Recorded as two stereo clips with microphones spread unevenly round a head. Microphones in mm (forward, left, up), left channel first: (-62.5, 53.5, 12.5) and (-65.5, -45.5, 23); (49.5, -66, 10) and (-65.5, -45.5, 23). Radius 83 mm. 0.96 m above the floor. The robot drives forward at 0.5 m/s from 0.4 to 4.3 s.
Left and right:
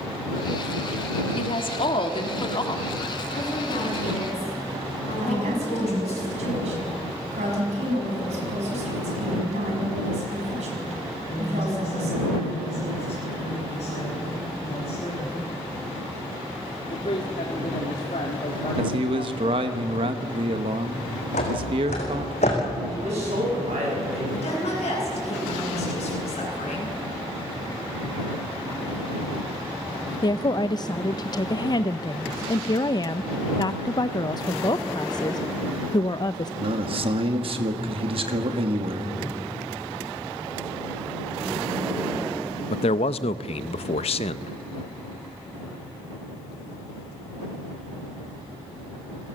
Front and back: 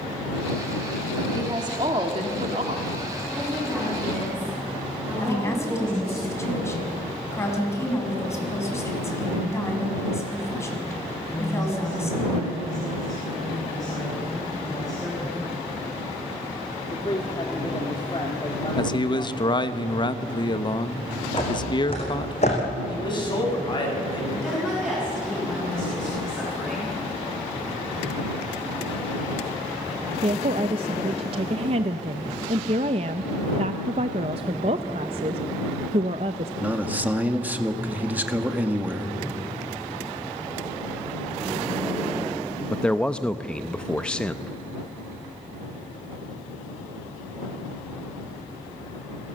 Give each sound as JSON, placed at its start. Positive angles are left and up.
{"t": 1.4, "sound": "a woman speaking", "azimuth_deg": 100, "distance_m": 2.5}
{"t": 3.3, "sound": "a woman speaking", "azimuth_deg": 75, "distance_m": 8.5}
{"t": 5.2, "sound": "a woman speaking", "azimuth_deg": -75, "distance_m": 6.5}
{"t": 11.3, "sound": "a woman speaking", "azimuth_deg": 60, "distance_m": 8.0}
{"t": 16.9, "sound": "a man speaking", "azimuth_deg": 50, "distance_m": 1.8}
{"t": 18.8, "sound": "a man speaking", "azimuth_deg": -50, "distance_m": 1.1}
{"t": 21.3, "sound": "footsteps", "azimuth_deg": 55, "distance_m": 4.0}
{"t": 22.9, "sound": "a man speaking", "azimuth_deg": -55, "distance_m": 9.0}
{"t": 24.3, "sound": "a woman speaking", "azimuth_deg": 75, "distance_m": 9.5}
{"t": 30.2, "sound": "a woman speaking", "azimuth_deg": 125, "distance_m": 0.6}
{"t": 36.6, "sound": "a man speaking", "azimuth_deg": -115, "distance_m": 1.8}
{"t": 42.7, "sound": "a man speaking", "azimuth_deg": 70, "distance_m": 0.6}